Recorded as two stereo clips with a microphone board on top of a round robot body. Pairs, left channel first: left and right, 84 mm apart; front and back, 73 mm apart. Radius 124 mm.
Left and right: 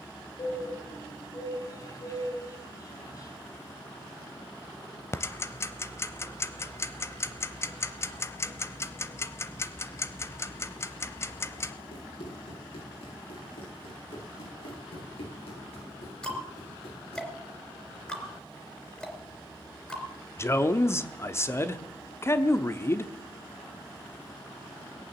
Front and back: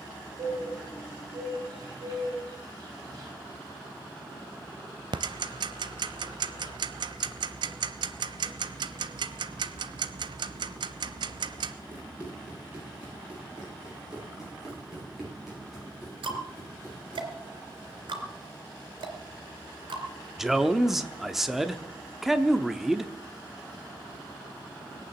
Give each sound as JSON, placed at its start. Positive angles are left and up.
{"t": 0.4, "sound": "a bird", "azimuth_deg": 135, "distance_m": 5.0}
{"t": 5.1, "sound": "ticking", "azimuth_deg": 150, "distance_m": 0.6}
{"t": 11.9, "sound": "running footsteps", "azimuth_deg": 110, "distance_m": 7.0}
{"t": 16.2, "sound": "ticking", "azimuth_deg": 170, "distance_m": 3.0}
{"t": 20.4, "sound": "a man speaking", "azimuth_deg": 100, "distance_m": 1.0}